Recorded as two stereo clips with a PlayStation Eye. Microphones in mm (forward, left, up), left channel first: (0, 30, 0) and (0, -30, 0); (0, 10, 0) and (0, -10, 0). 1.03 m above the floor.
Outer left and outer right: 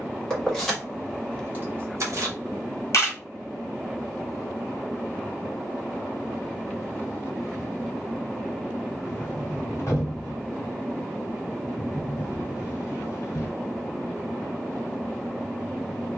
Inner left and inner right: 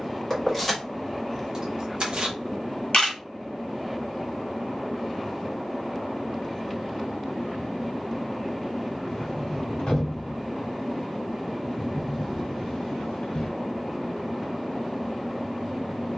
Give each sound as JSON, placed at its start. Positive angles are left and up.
{"t": 0.3, "sound": "keys jangling", "side_deg": 15, "distance_m": 1.2}
{"t": 2.9, "sound": "a camera shutter", "side_deg": 65, "distance_m": 1.6}
{"t": 9.1, "sound": "a sliding door", "side_deg": 60, "distance_m": 1.4}